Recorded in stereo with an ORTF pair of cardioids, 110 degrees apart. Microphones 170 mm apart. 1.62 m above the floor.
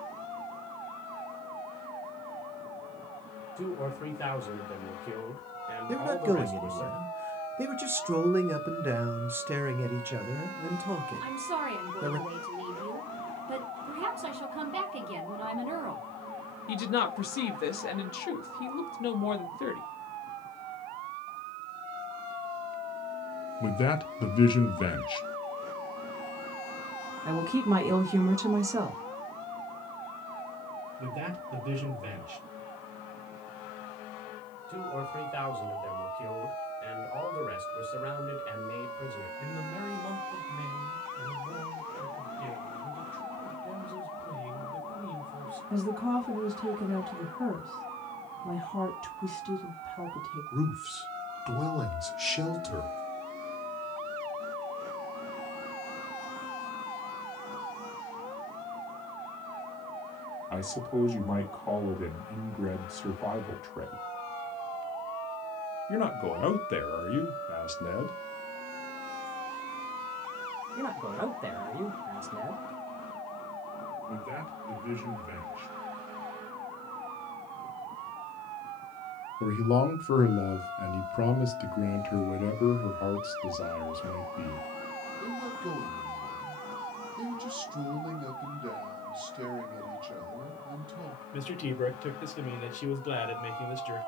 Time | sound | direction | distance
3.6 | a man speaking | 15° left | 1.1 m
5.9 | a man speaking | 15° right | 0.6 m
11.2 | a woman speaking | 40° right | 1.1 m
16.7 | a woman speaking | 70° left | 0.6 m
23.6 | a man speaking | 30° left | 0.5 m
27.2 | a woman speaking | 20° right | 0.9 m
31.0 | a man speaking | 60° right | 1.3 m
34.7 | a man speaking | 10° left | 1.5 m
39.4 | a man speaking | 10° left | 1.4 m
45.7 | a woman speaking | 5° left | 1.8 m
50.5 | a man speaking | straight ahead | 1.3 m
60.5 | a man speaking | 5° left | 1.7 m
65.9 | a man speaking | 50° left | 0.7 m
70.8 | a man speaking | 15° right | 0.8 m
74.1 | a man speaking | 10° right | 1.3 m
79.4 | a man speaking | 60° left | 0.8 m
85.2 | a man speaking | 30° right | 1.4 m
91.3 | a man speaking | 50° left | 0.9 m